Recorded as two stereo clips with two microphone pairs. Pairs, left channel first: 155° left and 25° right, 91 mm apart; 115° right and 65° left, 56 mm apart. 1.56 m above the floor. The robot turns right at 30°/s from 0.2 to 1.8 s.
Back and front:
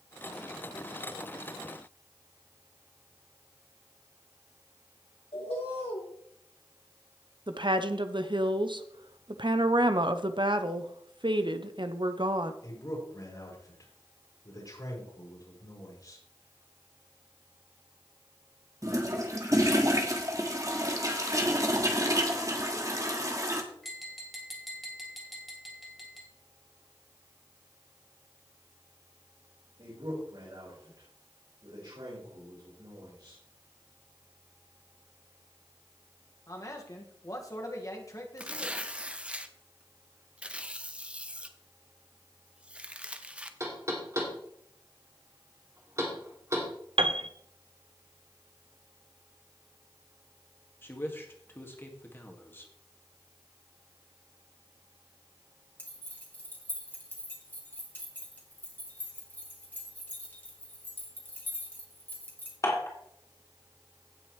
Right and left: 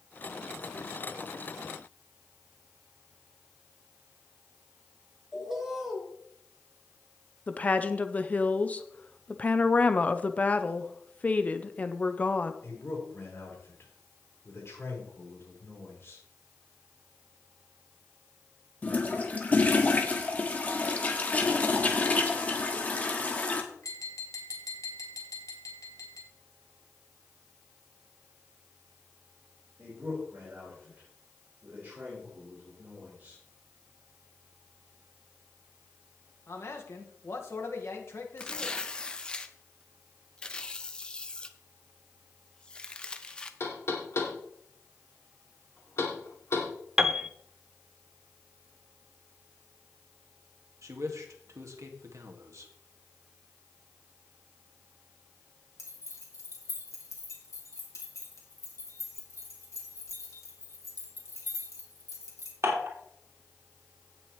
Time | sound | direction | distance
5.3 | a bird | 150° left | 2 m
7.5 | a woman speaking | 55° right | 0.6 m
12.6 | a man speaking | 160° right | 5 m
18.8 | a toilet flushing | 65° right | 1.4 m
23.8 | tapping | 115° right | 2.5 m
29.8 | a man speaking | 5° left | 4.5 m
36.5 | a man speaking | 155° right | 1.8 m
38.4 | tearing paper | 80° right | 0.7 m
43.6 | knocking | 80° right | 2.5 m
47.0 | a piano | 20° right | 0.7 m
50.8 | a man speaking | 90° left | 1.9 m
55.8 | keys jangling | 140° right | 2.5 m
62.6 | dishes clattering | 100° left | 2.5 m